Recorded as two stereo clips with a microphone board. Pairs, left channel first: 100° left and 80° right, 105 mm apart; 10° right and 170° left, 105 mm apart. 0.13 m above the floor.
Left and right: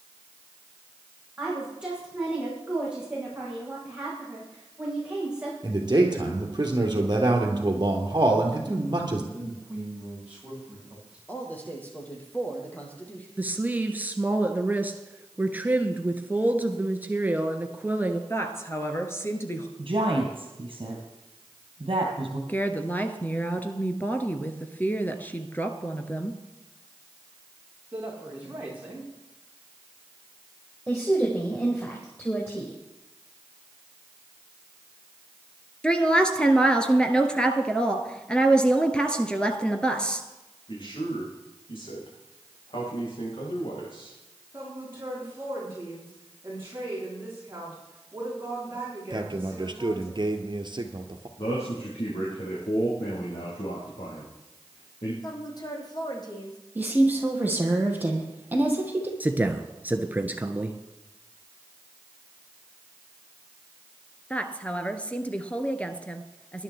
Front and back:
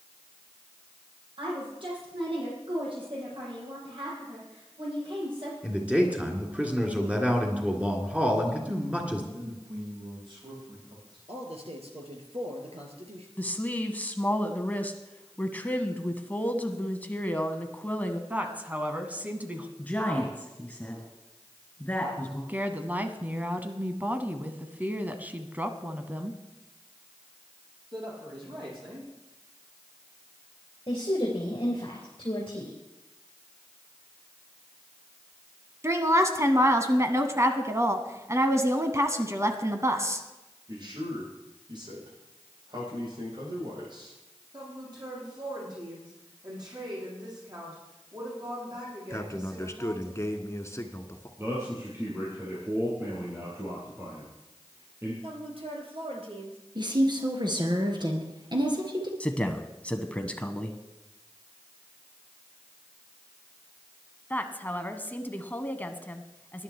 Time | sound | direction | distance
1.4 | a woman speaking | 160° right | 8 m
5.6 | a man speaking | 115° right | 3 m
9.3 | a man speaking | 155° right | 9 m
11.3 | a man speaking | 175° left | 3 m
13.4 | a woman speaking | 55° right | 1.1 m
18.3 | a woman speaking | 115° left | 1.5 m
19.8 | a woman speaking | 85° right | 2 m
22.5 | a woman speaking | 135° left | 1.0 m
27.9 | a man speaking | 155° right | 6.5 m
30.9 | a woman speaking | 25° left | 3.5 m
35.8 | a woman speaking | 170° left | 1.2 m
40.7 | a man speaking | 130° left | 8 m
44.5 | a woman speaking | 145° right | 9 m
49.1 | a man speaking | 65° right | 1.5 m
51.4 | a man speaking | 105° left | 4 m
55.2 | a woman speaking | 145° left | 3.5 m
56.8 | a woman speaking | 150° right | 3 m
59.2 | a man speaking | 65° right | 1.0 m
64.3 | a woman speaking | 40° left | 1.1 m